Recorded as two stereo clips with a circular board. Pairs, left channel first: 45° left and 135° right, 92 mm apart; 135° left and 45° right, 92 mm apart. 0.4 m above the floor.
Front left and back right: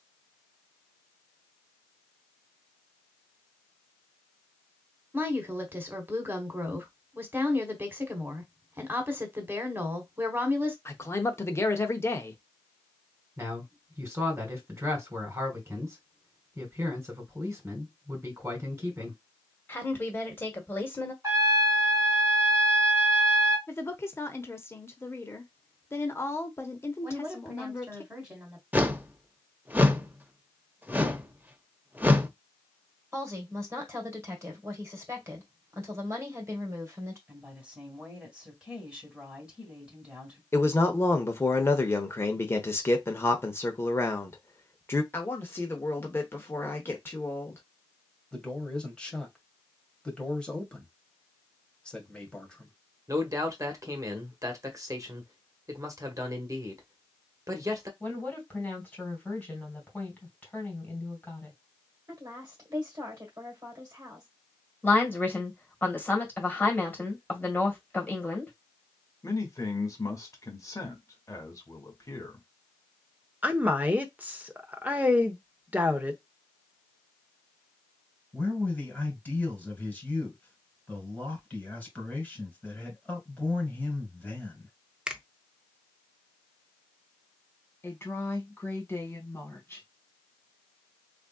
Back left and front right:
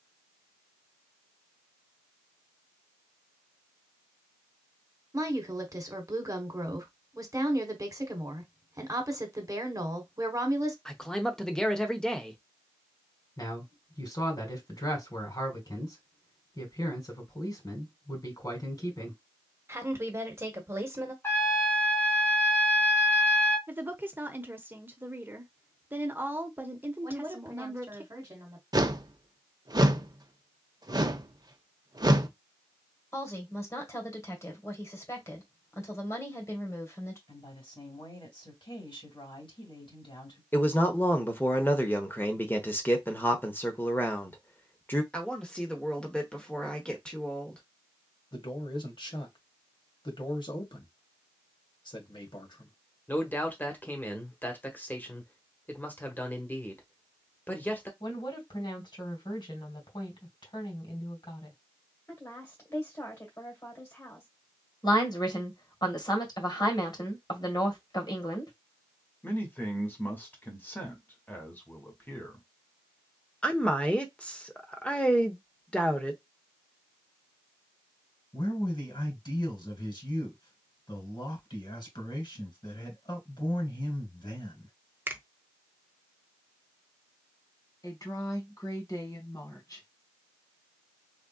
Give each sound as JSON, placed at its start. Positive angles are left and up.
{"t": 5.1, "sound": "a woman speaking", "azimuth_deg": -80, "distance_m": 1.4}
{"t": 10.8, "sound": "a man speaking", "azimuth_deg": 60, "distance_m": 0.9}
{"t": 13.4, "sound": "a man speaking", "azimuth_deg": 170, "distance_m": 2.5}
{"t": 19.7, "sound": "a woman speaking", "azimuth_deg": -5, "distance_m": 1.3}
{"t": 21.2, "sound": "a trumpet", "azimuth_deg": -170, "distance_m": 2.0}
{"t": 23.7, "sound": "a woman speaking", "azimuth_deg": 5, "distance_m": 0.9}
{"t": 27.0, "sound": "a woman speaking", "azimuth_deg": -70, "distance_m": 1.5}
{"t": 28.7, "sound": "a whoosh", "azimuth_deg": -70, "distance_m": 0.6}
{"t": 33.1, "sound": "a woman speaking", "azimuth_deg": 180, "distance_m": 1.9}
{"t": 37.3, "sound": "a woman speaking", "azimuth_deg": 150, "distance_m": 2.5}
{"t": 40.5, "sound": "a man speaking", "azimuth_deg": 85, "distance_m": 0.9}
{"t": 45.1, "sound": "a woman speaking", "azimuth_deg": 70, "distance_m": 1.0}
{"t": 48.3, "sound": "a man speaking", "azimuth_deg": 125, "distance_m": 1.6}
{"t": 53.1, "sound": "a man speaking", "azimuth_deg": -165, "distance_m": 1.3}
{"t": 58.0, "sound": "a woman speaking", "azimuth_deg": 115, "distance_m": 2.5}
{"t": 62.1, "sound": "a woman speaking", "azimuth_deg": 175, "distance_m": 1.8}
{"t": 64.8, "sound": "a woman speaking", "azimuth_deg": 110, "distance_m": 2.0}
{"t": 69.2, "sound": "a man speaking", "azimuth_deg": 75, "distance_m": 1.7}
{"t": 73.4, "sound": "a woman speaking", "azimuth_deg": -170, "distance_m": 0.8}
{"t": 78.3, "sound": "a man speaking", "azimuth_deg": 115, "distance_m": 3.0}
{"t": 85.1, "sound": "a finger snap", "azimuth_deg": -70, "distance_m": 0.7}
{"t": 87.8, "sound": "a woman speaking", "azimuth_deg": 105, "distance_m": 2.0}